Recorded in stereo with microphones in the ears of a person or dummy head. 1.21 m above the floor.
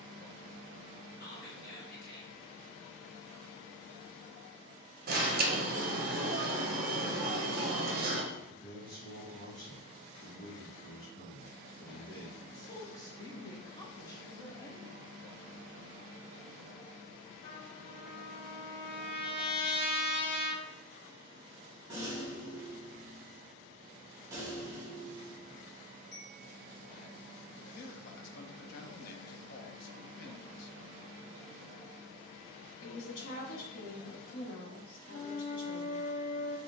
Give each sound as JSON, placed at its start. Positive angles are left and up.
{"t": 1.2, "sound": "whispering", "side_deg": 55, "distance_m": 1.4}
{"t": 5.1, "sound": "an alarm", "side_deg": -45, "distance_m": 0.8}
{"t": 8.3, "sound": "a man speaking", "side_deg": 60, "distance_m": 1.6}
{"t": 12.4, "sound": "a woman speaking", "side_deg": 20, "distance_m": 1.1}
{"t": 17.4, "sound": "a trumpet", "side_deg": 70, "distance_m": 1.9}
{"t": 21.9, "sound": "a rattle", "side_deg": -10, "distance_m": 1.5}
{"t": 26.1, "sound": "a chime", "side_deg": 45, "distance_m": 1.2}
{"t": 27.7, "sound": "a man speaking", "side_deg": 55, "distance_m": 0.8}
{"t": 32.8, "sound": "a woman speaking", "side_deg": 65, "distance_m": 1.8}
{"t": 35.1, "sound": "a flute", "side_deg": 40, "distance_m": 1.4}